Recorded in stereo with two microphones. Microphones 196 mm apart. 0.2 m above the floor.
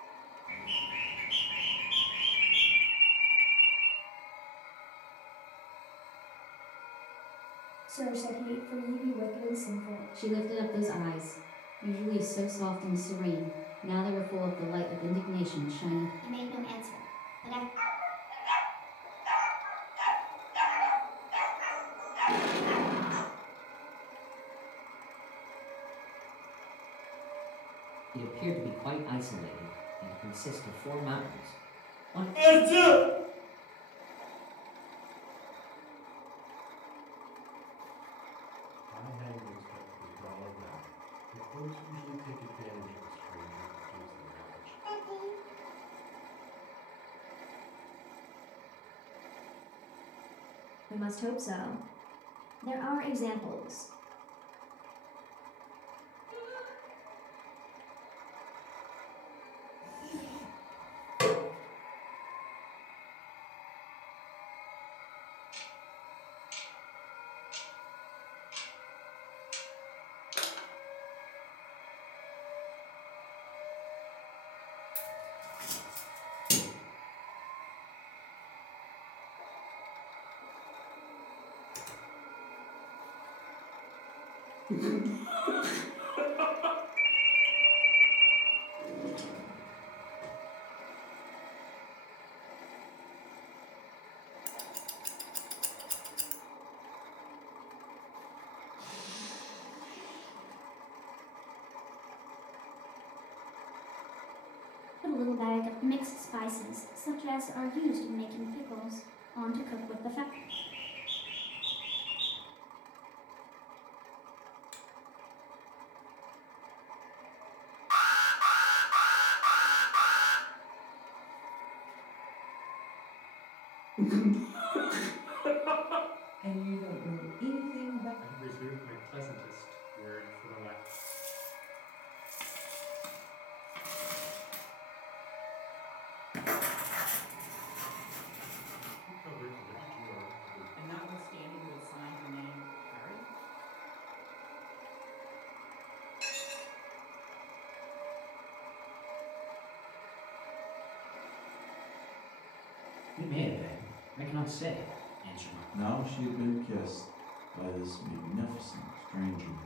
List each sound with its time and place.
0.5 s a bird: 30° left (ahead or behind), 1.4 m
2.3 s an alarm: 15° right (ahead or behind), 1.2 m
7.9 s a woman speaking: 20° right (ahead or behind), 1.0 m
10.1 s a woman speaking: 20° left (ahead or behind), 1.4 m
16.2 s a woman speaking: 5° left (ahead or behind), 1.6 m
17.8 s a dog barking: 50° left (ahead or behind), 0.9 m
22.3 s an explosion: 55° right (ahead or behind), 0.6 m
28.1 s a man speaking: 30° right (ahead or behind), 1.1 m
32.4 s a scream: 35° left (ahead or behind), 1.6 m
38.9 s a man speaking: 5° right (ahead or behind), 1.1 m
44.8 s a child speaking: 25° left (ahead or behind), 1.0 m
50.9 s a woman speaking: 15° left (ahead or behind), 1.0 m
56.3 s singing: 50° left (ahead or behind), 1.4 m
59.8 s a zipper: 35° right (ahead or behind), 0.7 m
61.2 s a snare drum: 5° right (ahead or behind), 1.2 m
65.5 s ticking: 40° left (ahead or behind), 1.5 m
70.3 s crushing: 55° left (ahead or behind), 0.6 m
75.0 s scissors: 55° left (ahead or behind), 1.9 m
81.7 s a finger snap: 20° right (ahead or behind), 0.9 m
84.7 s laughter: 35° right (ahead or behind), 1.3 m
87.0 s an alarm: 15° left (ahead or behind), 1.4 m
88.8 s a drawer: 65° left (ahead or behind), 1.8 m
94.5 s scissors: 85° right, 0.5 m
98.8 s a zipper: 25° left (ahead or behind), 1.6 m
105.0 s a woman speaking: 25° left (ahead or behind), 1.2 m
110.3 s a bird: 10° left (ahead or behind), 1.4 m
114.7 s a finger snap: 10° right (ahead or behind), 0.9 m
117.9 s an alarm: 20° right (ahead or behind), 1.2 m
124.0 s laughter: 20° left (ahead or behind), 1.4 m
126.4 s a woman speaking: 40° left (ahead or behind), 2.0 m
128.2 s a man speaking: 30° left (ahead or behind), 1.3 m
130.8 s a dropped coin: 10° right (ahead or behind), 0.6 m
136.3 s writing: 60° left (ahead or behind), 0.7 m
139.1 s a man speaking: 10° left (ahead or behind), 1.8 m
140.8 s a woman speaking: 20° left (ahead or behind), 1.0 m
146.2 s dishes clattering: 20° left (ahead or behind), 1.1 m
153.2 s a man speaking: 30° left (ahead or behind), 1.7 m
155.7 s a man speaking: 30° left (ahead or behind), 1.9 m